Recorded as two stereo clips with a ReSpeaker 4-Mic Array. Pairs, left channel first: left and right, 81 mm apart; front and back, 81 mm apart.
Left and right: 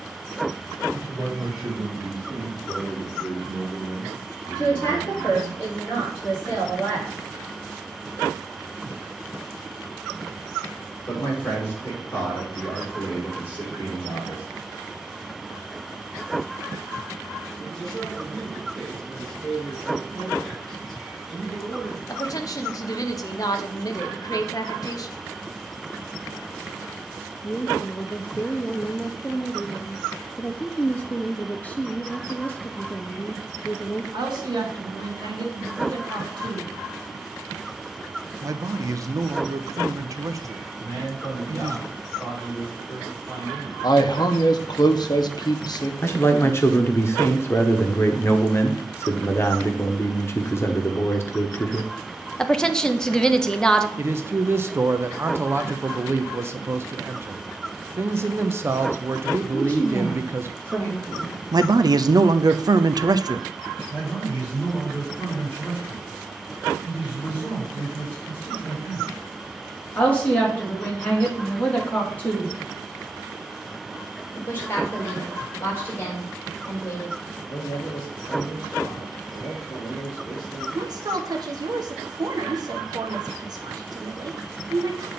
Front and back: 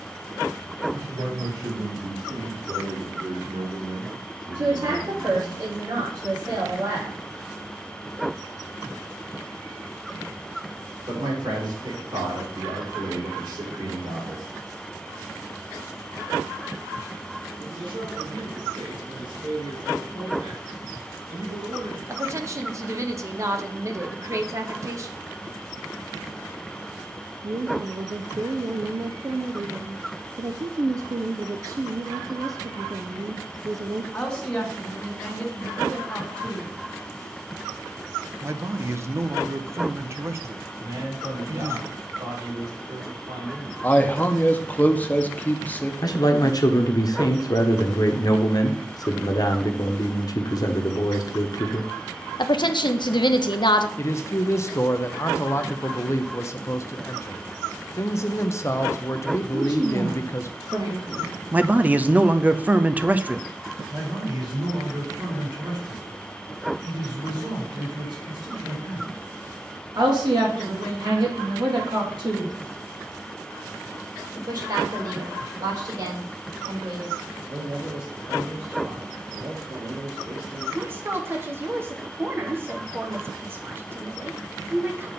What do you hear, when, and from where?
0.9 s a man speaking: 160° right, 1.5 m; by 5.5 s 175° left, 5.5 m
4.5 s a woman speaking: 155° left, 4 m
11.1 s a man speaking: 155° left, 5.5 m
17.6 s a man speaking: 175° left, 5.5 m
22.1 s a woman speaking: 130° left, 1.0 m
27.4 s a woman speaking: 155° left, 0.5 m
34.1 s a woman speaking: 80° right, 3 m
38.4 s a man speaking: 130° right, 0.8 m
40.8 s a man speaking: 155° left, 5 m
43.8 s a man speaking: 65° left, 0.8 m
46.0 s a man speaking: 35° left, 1.1 m
52.4 s a woman speaking: 10° left, 0.8 m
54.0 s a man speaking: 40° right, 0.8 m
59.5 s a woman speaking: 160° left, 3 m
61.5 s a man speaking: 115° right, 0.6 m
63.9 s a man speaking: 160° left, 5 m
70.0 s a woman speaking: 160° left, 3 m
74.3 s a woman speaking: 150° left, 4.5 m
77.5 s a man speaking: 140° left, 2 m
80.8 s a woman speaking: 120° right, 1.3 m